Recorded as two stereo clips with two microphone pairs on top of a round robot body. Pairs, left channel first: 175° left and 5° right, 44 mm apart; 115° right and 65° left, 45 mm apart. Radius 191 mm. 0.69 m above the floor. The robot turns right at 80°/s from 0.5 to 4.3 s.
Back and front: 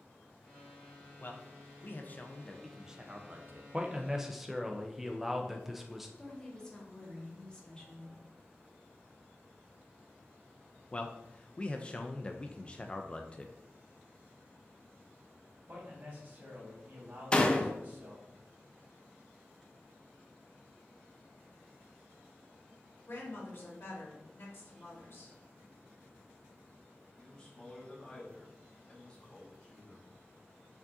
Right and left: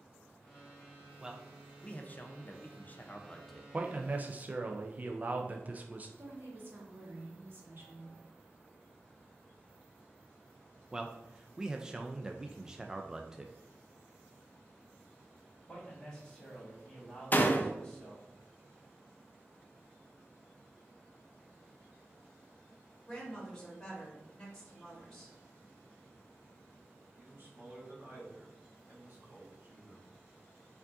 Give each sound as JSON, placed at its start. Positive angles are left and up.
{"t": 1.2, "sound": "a man speaking", "azimuth_deg": 140, "distance_m": 0.7}
{"t": 3.7, "sound": "a man speaking", "azimuth_deg": 30, "distance_m": 0.6}
{"t": 6.2, "sound": "a woman speaking", "azimuth_deg": 105, "distance_m": 1.3}
{"t": 10.9, "sound": "a man speaking", "azimuth_deg": 140, "distance_m": 0.5}
{"t": 15.7, "sound": "a man speaking", "azimuth_deg": -40, "distance_m": 1.9}
{"t": 17.3, "sound": "a door slam", "azimuth_deg": -130, "distance_m": 0.7}
{"t": 23.1, "sound": "a woman speaking", "azimuth_deg": 170, "distance_m": 1.9}
{"t": 27.2, "sound": "a man speaking", "azimuth_deg": 105, "distance_m": 1.7}